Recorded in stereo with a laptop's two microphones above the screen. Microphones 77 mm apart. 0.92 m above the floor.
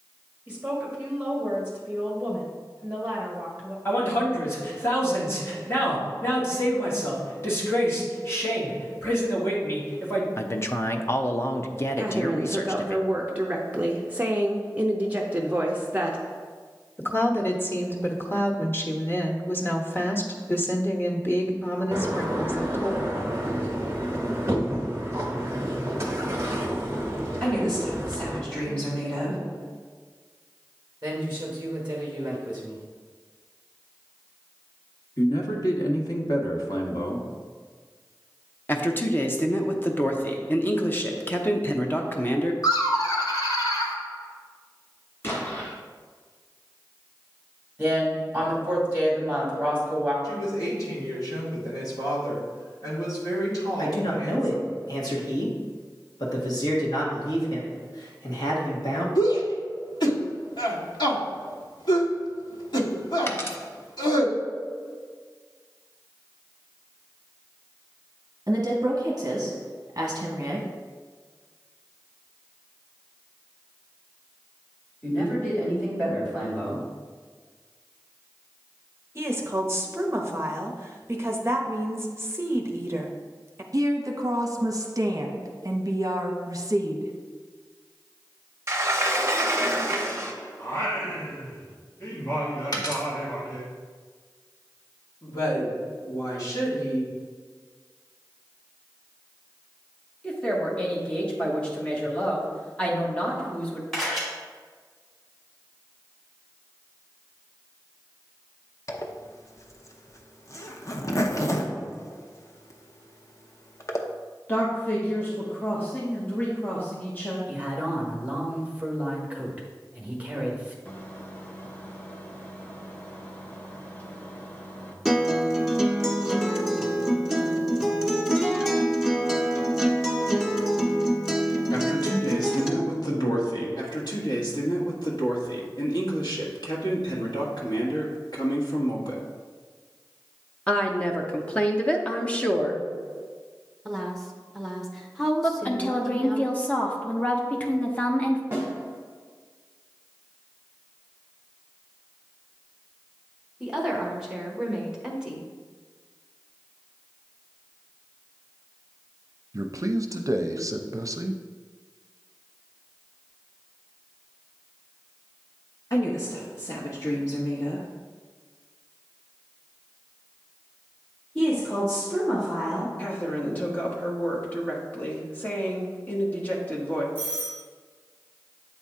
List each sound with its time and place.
0.5 s a woman speaking: 25° right (ahead or behind), 1.6 m
3.9 s a man speaking: 30° left (ahead or behind), 1.6 m
10.4 s a man speaking: 35° left (ahead or behind), 0.5 m
12.0 s a woman speaking: 25° right (ahead or behind), 0.5 m
17.0 s a woman speaking: 30° left (ahead or behind), 1.1 m
21.9 s a door slam: 35° right (ahead or behind), 0.8 m
27.4 s a woman speaking: 20° left (ahead or behind), 3 m
31.0 s a man speaking: 30° right (ahead or behind), 0.9 m
35.2 s a man speaking: 60° left (ahead or behind), 1.2 m
38.7 s a man speaking: 25° left (ahead or behind), 0.7 m
42.6 s laughter: 55° left (ahead or behind), 1.3 m
45.2 s an explosion: 30° left (ahead or behind), 1.7 m
47.8 s a woman speaking: 25° right (ahead or behind), 2.0 m
50.2 s a woman speaking: 50° left (ahead or behind), 2 m
53.8 s a man speaking: 60° left (ahead or behind), 1.6 m
59.1 s a shout: 80° left, 1.8 m
63.3 s a dropped coin: 35° left (ahead or behind), 0.8 m
68.5 s a woman speaking: 40° right (ahead or behind), 1.1 m
75.0 s a man speaking: 15° left (ahead or behind), 3 m
79.2 s a woman speaking: 35° right (ahead or behind), 0.8 m
83.7 s a woman speaking: 50° right (ahead or behind), 0.8 m
88.7 s a sliding door: 35° right (ahead or behind), 0.7 m
90.6 s singing: 30° left (ahead or behind), 1.5 m
92.7 s a dropped coin: 60° left (ahead or behind), 1.3 m
95.2 s a woman speaking: 50° left (ahead or behind), 2.5 m
100.2 s a woman speaking: 15° left (ahead or behind), 1.2 m
103.9 s a camera shutter: centre (ahead or behind), 2.5 m
108.9 s a zipper: 45° left (ahead or behind), 0.7 m
114.5 s a man speaking: 20° left (ahead or behind), 0.9 m
117.5 s a man speaking: 20° right (ahead or behind), 1.1 m
120.8 s a microwave: 20° left (ahead or behind), 0.7 m
125.0 s a guitar: centre (ahead or behind), 1.3 m
131.7 s a man speaking: 60° left (ahead or behind), 1.3 m
133.8 s a man speaking: 70° left (ahead or behind), 1.6 m
140.7 s a woman speaking: 15° left (ahead or behind), 0.6 m
143.8 s a woman speaking: centre (ahead or behind), 0.7 m
145.4 s a woman speaking: 15° left (ahead or behind), 0.8 m
148.5 s a snare drum: 30° right (ahead or behind), 1.9 m
153.6 s a woman speaking: 10° right (ahead or behind), 1.1 m
159.5 s a man speaking: 45° right (ahead or behind), 0.5 m
165.9 s a woman speaking: 55° left (ahead or behind), 1.1 m
171.3 s a woman speaking: 10° left (ahead or behind), 1.6 m
173.0 s a woman speaking: 20° left (ahead or behind), 1.1 m
177.2 s a doorbell: 20° left (ahead or behind), 2 m